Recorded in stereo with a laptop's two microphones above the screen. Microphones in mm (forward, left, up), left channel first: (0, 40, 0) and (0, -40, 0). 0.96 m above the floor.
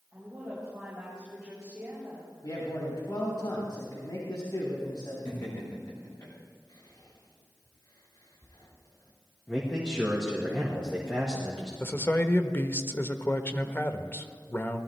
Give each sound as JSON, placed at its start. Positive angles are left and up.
{"t": 0.1, "sound": "a woman speaking", "side_deg": 0, "distance_m": 5.5}
{"t": 2.4, "sound": "a man speaking", "side_deg": 65, "distance_m": 3.0}
{"t": 5.2, "sound": "laughter", "side_deg": 55, "distance_m": 4.5}
{"t": 6.7, "sound": "whispering", "side_deg": 65, "distance_m": 4.5}
{"t": 9.5, "sound": "a man speaking", "side_deg": 10, "distance_m": 1.4}
{"t": 11.8, "sound": "a man speaking", "side_deg": 30, "distance_m": 0.9}